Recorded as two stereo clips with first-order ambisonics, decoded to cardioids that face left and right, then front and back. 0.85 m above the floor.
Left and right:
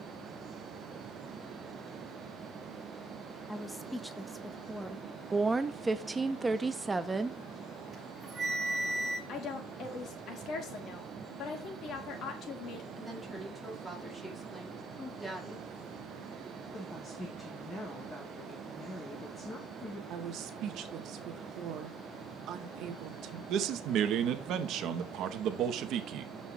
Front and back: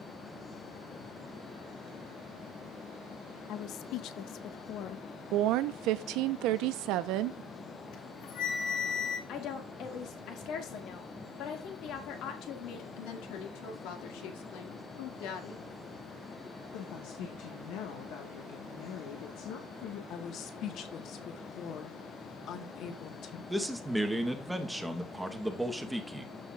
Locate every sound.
3.5 s a woman speaking: straight ahead, 0.6 m
5.3 s a woman speaking: 170° right, 0.6 m
7.9 s a flute: 25° right, 1.5 m
9.3 s a woman speaking: 40° left, 1.7 m
13.0 s a woman speaking: 5° left, 1.8 m
16.7 s a woman speaking: 20° left, 1.2 m
20.1 s a woman speaking: 50° right, 1.2 m
23.5 s a man speaking: 100° right, 0.8 m